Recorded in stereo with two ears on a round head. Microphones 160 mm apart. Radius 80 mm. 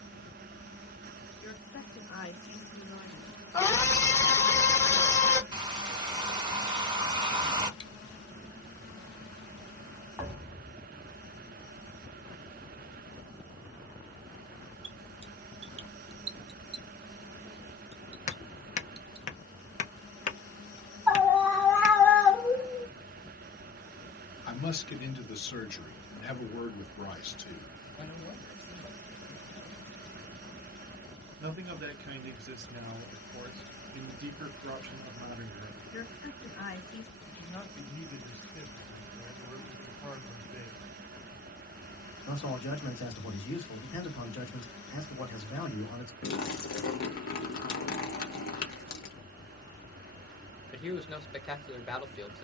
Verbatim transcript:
You're expecting ice. I must get into the surgery and have a word with Bryce, too. I don't know. Nothing of that kind exists now, of course, in the deeper corruption of modern Europe. Your expectant eye seems to not believe in this business, or it would be hard on faith. Not all judgments as to what is useful depend upon judgments as to what has value on its... But here was no spectacular battlefield.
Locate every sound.
1.4 s a woman speaking: 60° left (ahead or behind), 0.9 m
3.5 s a scream: 20° left (ahead or behind), 0.8 m
5.5 s a hair dryer: 25° right (ahead or behind), 0.8 m
7.8 s chewing: 30° left (ahead or behind), 0.6 m
10.2 s a thud: 15° right (ahead or behind), 1.1 m
14.8 s a squeak: 35° right (ahead or behind), 0.8 m
18.3 s hammering: 45° left (ahead or behind), 0.6 m
21.1 s a scream: 5° left (ahead or behind), 0.5 m
24.4 s a man speaking: 60° left (ahead or behind), 1.3 m
28.0 s a man speaking: 35° left (ahead or behind), 1.0 m
31.4 s a man speaking: 60° right (ahead or behind), 0.6 m
35.9 s a woman speaking: 75° left (ahead or behind), 1.8 m
37.2 s a man speaking: 10° left (ahead or behind), 1.0 m
42.3 s a man speaking: 80° left, 1.6 m
46.2 s a splash: 55° left (ahead or behind), 1.1 m
50.7 s a man speaking: centre (ahead or behind), 0.8 m